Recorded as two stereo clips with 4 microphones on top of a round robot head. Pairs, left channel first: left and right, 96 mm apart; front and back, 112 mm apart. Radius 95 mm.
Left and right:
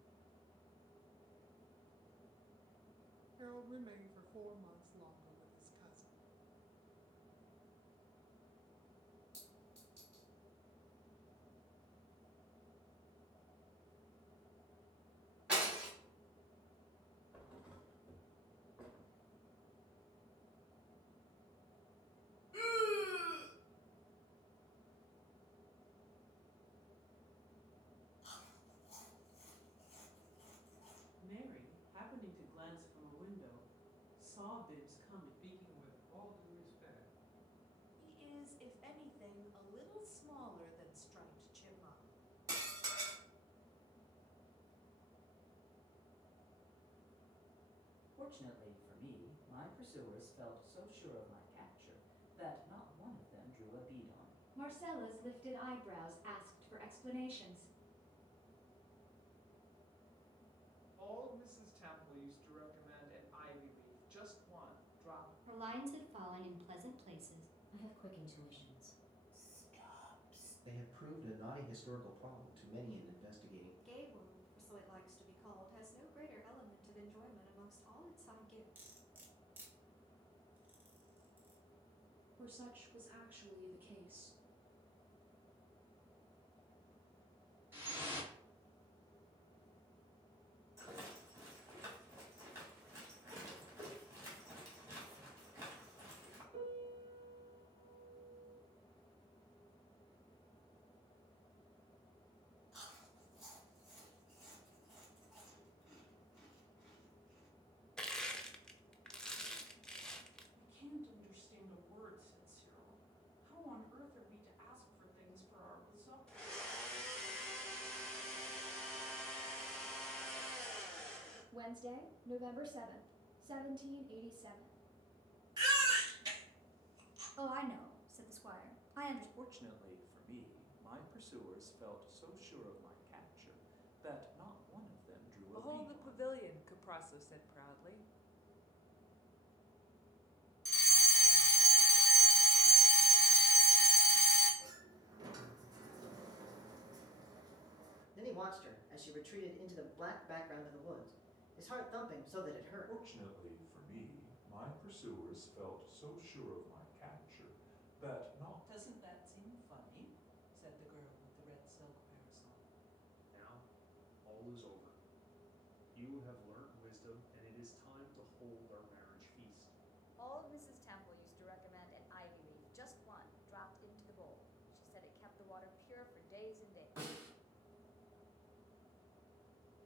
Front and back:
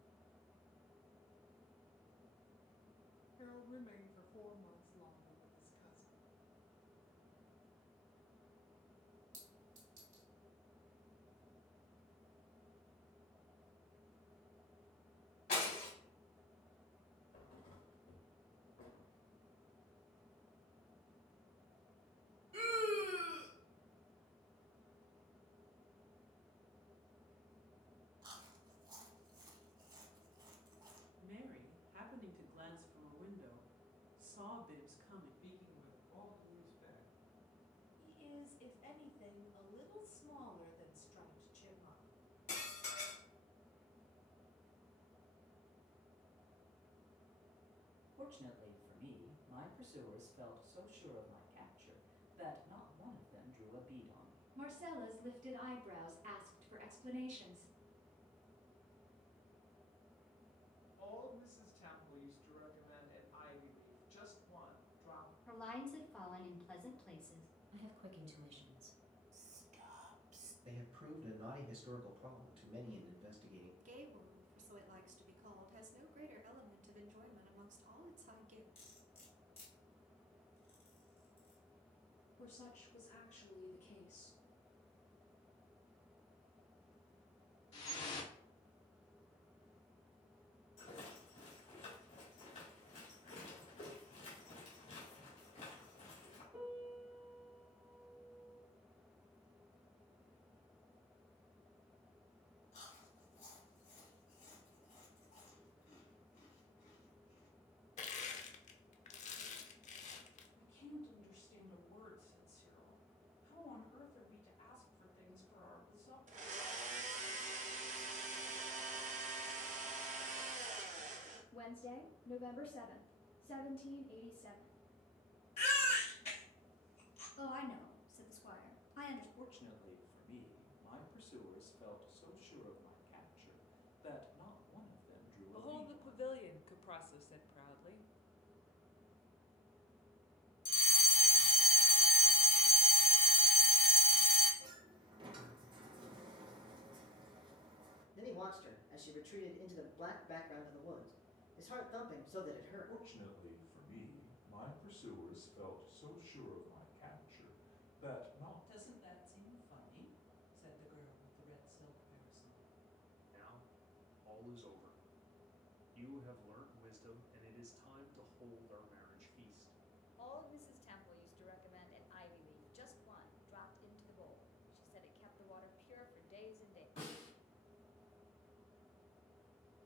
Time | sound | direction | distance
3.4 | a woman speaking | 55° right | 0.6 m
9.3 | a clink | 160° right | 1.8 m
15.5 | breaking glass | 15° right | 2.5 m
17.3 | a thud | 10° right | 1.9 m
22.5 | a scream | 155° left | 1.3 m
28.2 | chewing | 130° left | 0.9 m
31.2 | a woman speaking | 155° right | 0.9 m
35.4 | a man speaking | 10° left | 2.5 m
38.0 | a woman speaking | straight ahead | 1.7 m
42.5 | dishes clattering | 40° right | 1.3 m
48.2 | a man speaking | 165° right | 1.7 m
54.5 | a woman speaking | 165° right | 1.4 m
61.0 | a woman speaking | 10° right | 2.5 m
65.5 | a woman speaking | 85° right | 0.9 m
67.7 | a woman speaking | 150° left | 1.1 m
69.3 | whispering | 170° left | 0.9 m
70.6 | a man speaking | 135° right | 1.3 m
73.8 | a woman speaking | straight behind | 0.7 m
78.8 | cutlery clinking | 30° right | 0.8 m
82.4 | a woman speaking | 20° right | 1.0 m
87.7 | dripping | 25° right | 1.6 m
90.8 | a rattle | 30° right | 2.5 m
96.5 | a piano | 110° right | 0.9 m
102.7 | chewing | 5° right | 2.5 m
108.0 | crushing | 5° left | 0.8 m
110.6 | a woman speaking | 25° right | 3 m
116.3 | a blender | 170° left | 0.6 m
121.5 | a woman speaking | 45° right | 0.8 m
125.6 | a baby crying | 50° right | 1.0 m
127.4 | a woman speaking | 30° right | 1.1 m
129.4 | a man speaking | 35° right | 1.1 m
135.5 | a woman speaking | 30° left | 0.7 m
140.7 | a fire alarm | 10° left | 1.9 m
144.6 | a sliding door | 135° right | 0.6 m
148.2 | a man speaking | 5° right | 2.5 m
152.9 | a man speaking | 5° right | 1.7 m
158.7 | a woman speaking | 30° right | 2.5 m
163.3 | a man speaking | 145° right | 0.9 m
170.2 | a woman speaking | 30° left | 0.7 m
177.0 | a snare drum | 25° right | 2.5 m